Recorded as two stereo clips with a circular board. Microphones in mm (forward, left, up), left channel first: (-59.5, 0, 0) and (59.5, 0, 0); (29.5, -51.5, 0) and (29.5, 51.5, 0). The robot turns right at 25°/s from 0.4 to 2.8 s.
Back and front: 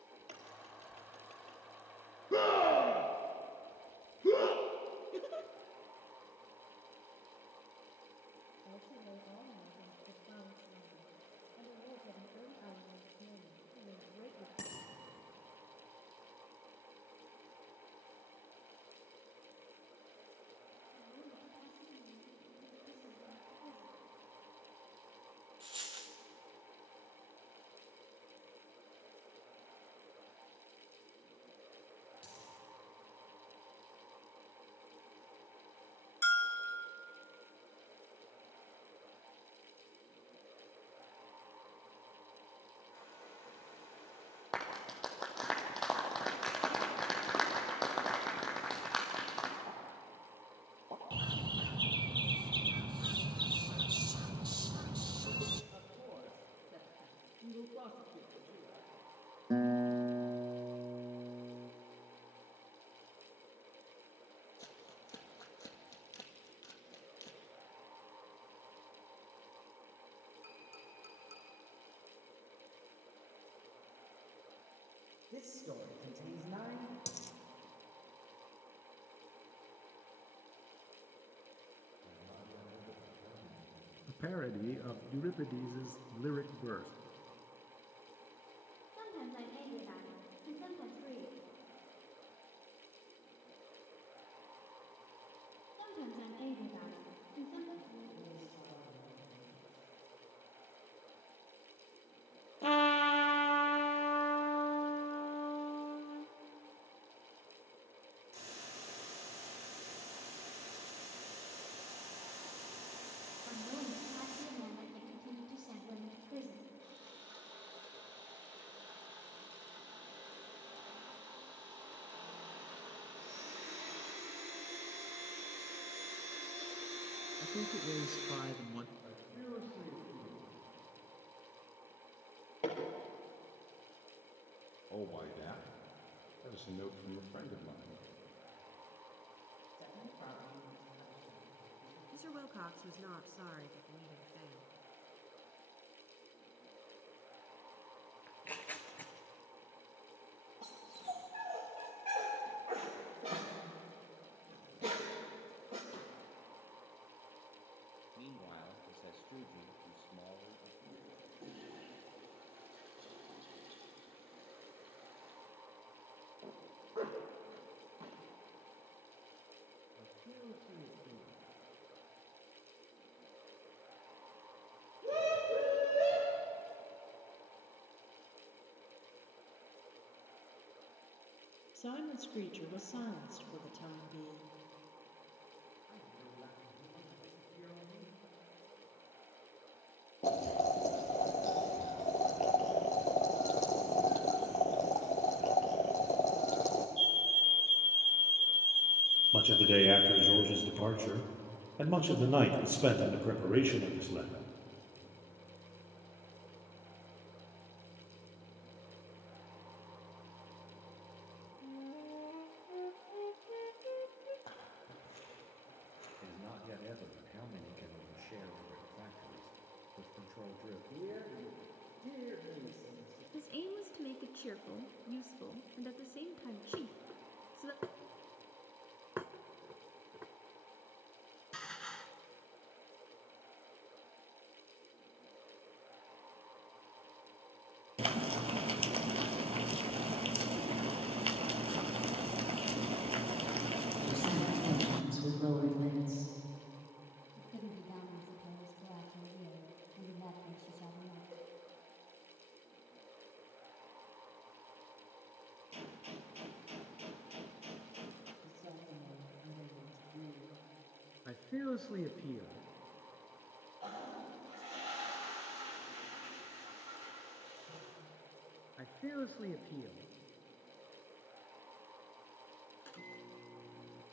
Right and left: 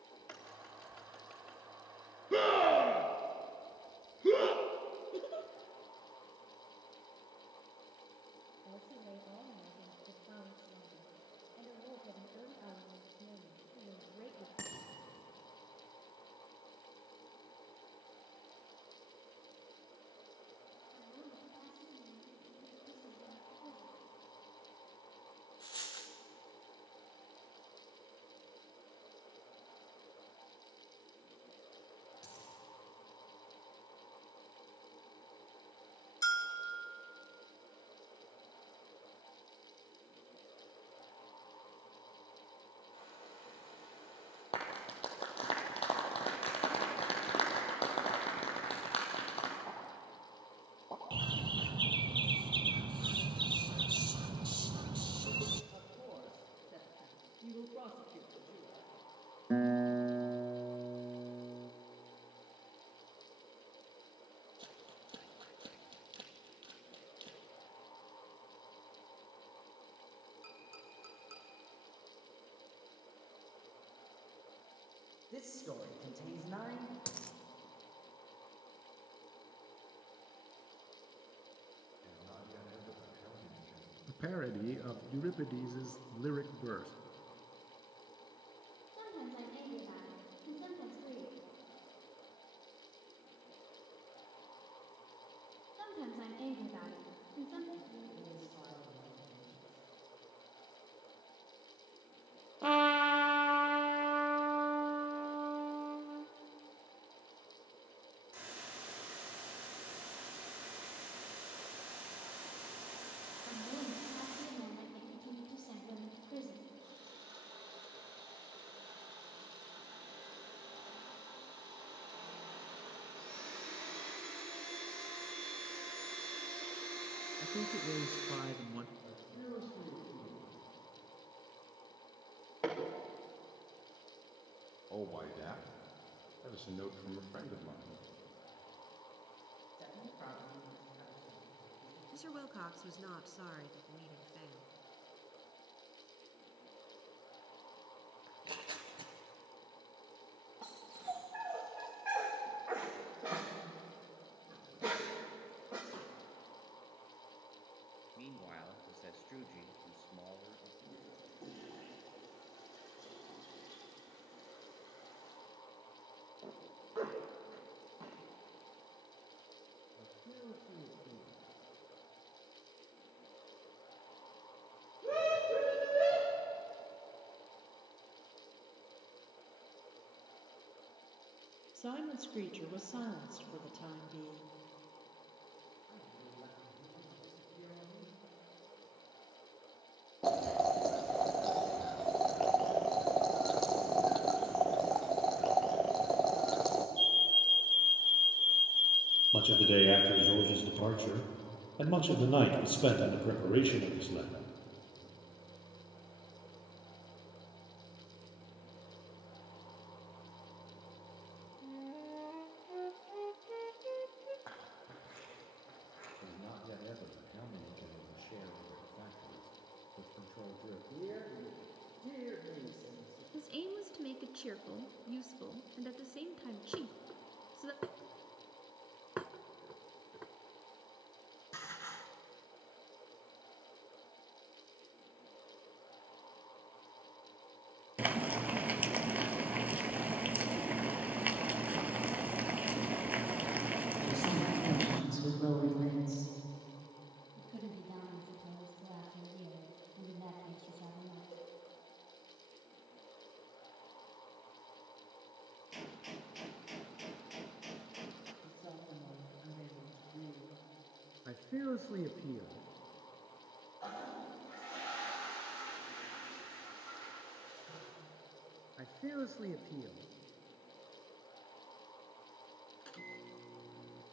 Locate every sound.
0.1 s a crack: 30° right, 4.5 m; by 1.6 s straight ahead, 4.5 m
2.3 s a scream: 175° left, 1.4 m; by 4.6 s 170° right, 1.4 m
5.1 s a giggle: 95° right, 1.3 m
8.7 s a woman speaking: 170° left, 2 m
14.6 s a bicycle bell: 160° right, 5.5 m
20.9 s a woman speaking: 155° right, 5 m
25.6 s a dropped coin: 45° right, 1.5 m
32.2 s a dropped coin: 140° right, 9.5 m
36.2 s a bell: 120° right, 1.5 m
42.9 s a hair dryer: 120° right, 7 m
44.5 s a clap: 95° right, 3.5 m
49.7 s a pop: 15° right, 10 m
51.1 s a bird: 50° left, 0.6 m
55.7 s a woman speaking: 15° left, 2.5 m
59.5 s a guitar: 25° left, 1.4 m
64.6 s crumpling: 125° left, 2.5 m
70.4 s tapping: 25° left, 4 m
75.3 s a man speaking: straight ahead, 5 m
77.1 s a dropped coin: 170° right, 0.8 m
82.0 s a man speaking: 15° left, 9.5 m
84.1 s a man speaking: 150° right, 1.1 m
89.0 s a woman speaking: 105° right, 5.5 m
95.8 s a woman speaking: 170° left, 5 m
97.7 s a woman speaking: 170° left, 8.5 m
102.6 s a trumpet: 165° left, 1.8 m
108.3 s a hiss: 20° left, 7 m
113.5 s a woman speaking: 50° right, 5 m
116.8 s sawing: 45° left, 3 m
123.2 s a blender: 10° right, 5 m
127.4 s a woman speaking: 75° left, 1.1 m
129.0 s a man speaking: 105° right, 7 m
132.6 s hammering: 175° right, 6 m
134.9 s a man speaking: 170° right, 3.5 m
139.8 s a man speaking: 140° right, 9 m
142.1 s a woman speaking: 5° left, 1.0 m
148.3 s tearing paper: 110° left, 2.0 m
150.6 s a dog barking: 15° left, 6 m
155.9 s a pop: 160° right, 4 m
158.2 s a man speaking: 170° right, 1.6 m
160.8 s a toilet flushing: 35° right, 4.5 m
166.4 s a zipper: 30° left, 3.5 m
170.0 s a man speaking: 30° right, 2.5 m
175.0 s a scream: 10° right, 7.5 m
181.8 s a woman speaking: 170° left, 2.5 m
185.9 s a man speaking: 115° right, 7.5 m
190.2 s boiling: 175° right, 2.5 m
197.0 s a fire alarm: 170° right, 7 m
199.3 s a man speaking: 70° right, 3 m
205.0 s a microwave: 130° left, 3 m
211.6 s a flute: 175° left, 0.6 m
214.5 s scissors: 160° right, 8 m
216.2 s a man speaking: 60° right, 3.5 m
220.9 s a woman speaking: 15° left, 4 m
223.3 s a woman speaking: 155° left, 1.1 m
226.7 s dishes clattering: 35° left, 0.7 m
231.5 s dishes clattering: 105° right, 1.0 m
238.0 s frying: 15° left, 0.8 m
244.0 s a woman speaking: 40° right, 9.5 m
247.4 s a woman speaking: 125° left, 3 m
251.3 s a cowbell: 75° right, 6.5 m
255.7 s a gunshot: straight ahead, 1.6 m
258.4 s a woman speaking: 15° right, 6 m
261.2 s a man speaking: 100° left, 1.1 m
263.8 s a toilet flushing: 30° right, 9 m
268.8 s a man speaking: 120° left, 1.2 m
272.8 s a microwave: 145° right, 1.1 m